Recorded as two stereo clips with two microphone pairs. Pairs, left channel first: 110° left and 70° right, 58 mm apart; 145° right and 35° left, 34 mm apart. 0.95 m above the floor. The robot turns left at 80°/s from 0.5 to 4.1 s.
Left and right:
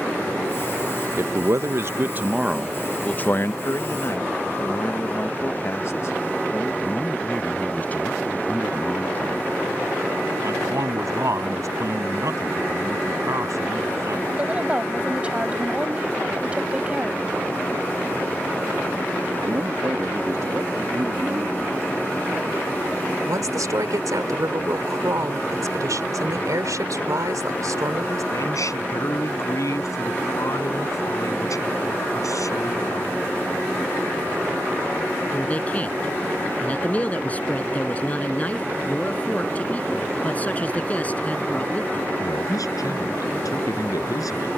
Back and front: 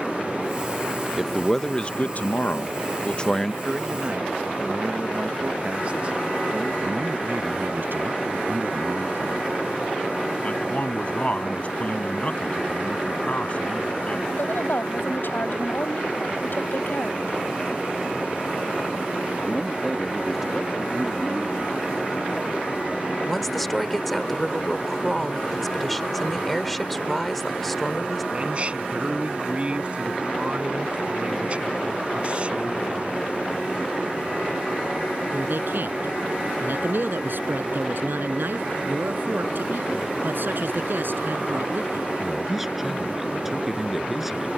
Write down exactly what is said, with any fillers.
If the weather is good tomorrow, we'll try and during the night. The remember my forecasts. A moment later, he was directly under the moon. That form was wrong and was plainly nothing to do with the cross and everything. But what about wasn't the charge of an old man? We took good care of him. A moment later, he was directly under the moon. Once the story gets out, the river will crawl with expeditions, and the airships rise like a storm of these. And she bitterly grieved for the pride and folly which had left her so young. And they camped, and at the meal that was spread, there was not a knife nor a fork to eat with, but such as the guest had brought with them. Now this gentleman took it into his head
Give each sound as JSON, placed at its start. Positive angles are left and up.
{"t": 1.2, "sound": "a man speaking", "azimuth_deg": -40}
{"t": 3.6, "sound": "a man speaking", "azimuth_deg": 115}
{"t": 6.8, "sound": "a man speaking", "azimuth_deg": 45}
{"t": 10.4, "sound": "a man speaking", "azimuth_deg": -100}
{"t": 14.3, "sound": "a woman speaking", "azimuth_deg": -140}
{"t": 19.4, "sound": "a man speaking", "azimuth_deg": -45}
{"t": 23.3, "sound": "a woman speaking", "azimuth_deg": -60}
{"t": 28.3, "sound": "a man speaking", "azimuth_deg": 85}
{"t": 35.3, "sound": "a man speaking", "azimuth_deg": 45}
{"t": 42.2, "sound": "a man speaking", "azimuth_deg": 115}